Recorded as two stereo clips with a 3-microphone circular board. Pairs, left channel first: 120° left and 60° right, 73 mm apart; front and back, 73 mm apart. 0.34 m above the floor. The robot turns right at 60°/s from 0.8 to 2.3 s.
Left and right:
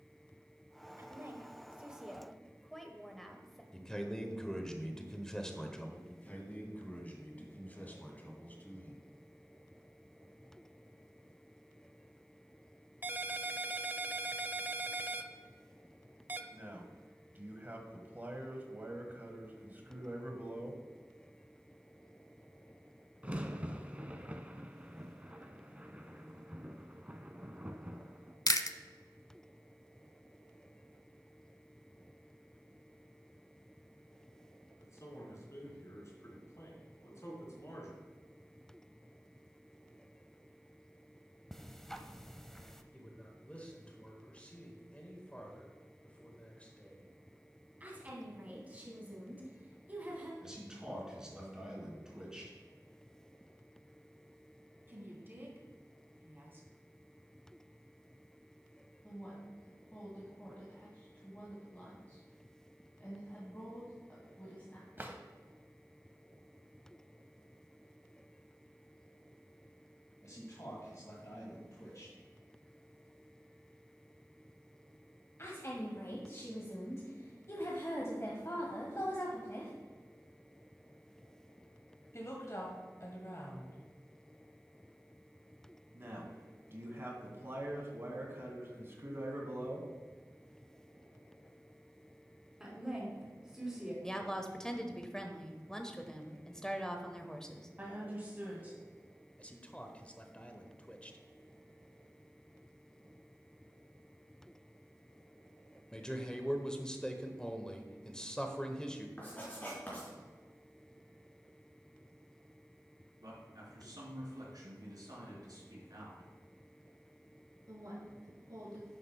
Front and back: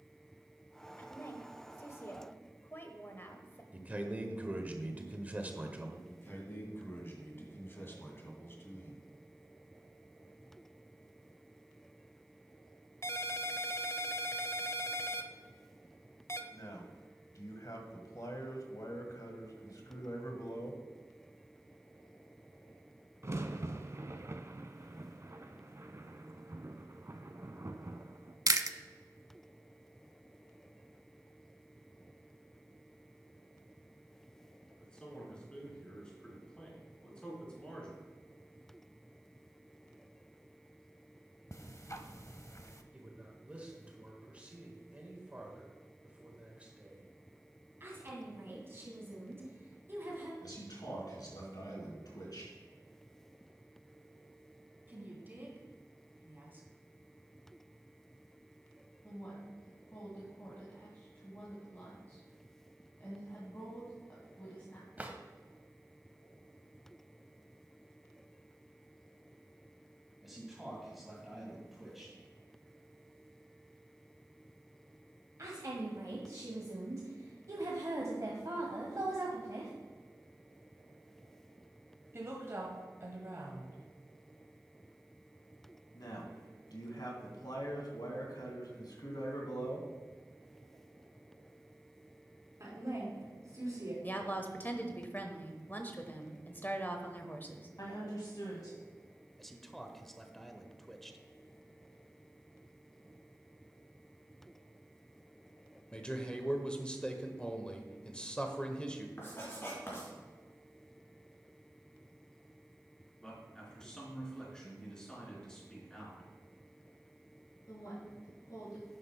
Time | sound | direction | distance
1.0 | a woman speaking | 45° right | 1.4 m
3.7 | a man speaking | straight behind | 1.1 m
6.1 | a man speaking | 55° left | 2 m
13.0 | a ringtone | 10° right | 0.7 m
16.5 | a man speaking | straight ahead | 1.8 m
23.2 | a crack | 130° right | 0.7 m
28.5 | chewing | 145° left | 0.6 m
34.8 | a man speaking | 80° left | 4.5 m
41.5 | ticking | 35° left | 0.8 m
42.9 | a man speaking | 150° left | 1.5 m
47.8 | a woman speaking | 125° right | 2 m
50.4 | a man speaking | 20° left | 4.5 m
54.9 | a woman speaking | 115° right | 3 m
59.0 | a woman speaking | 60° left | 2.5 m
65.0 | a drawer | 115° right | 1.1 m
70.2 | a man speaking | 95° left | 2.5 m
75.4 | a woman speaking | 160° left | 1.5 m
82.1 | a woman speaking | 145° left | 1.6 m
85.9 | a man speaking | 10° right | 2.5 m
92.6 | a woman speaking | 140° right | 4.5 m
94.0 | a woman speaking | 45° left | 1.0 m
97.8 | a woman speaking | straight ahead | 2.5 m
99.4 | a man speaking | 85° left | 1.0 m
105.9 | a man speaking | 60° left | 1.1 m
109.2 | writing | 55° left | 4.5 m
113.2 | a man speaking | 80° right | 4 m
117.7 | a woman speaking | 35° right | 4.5 m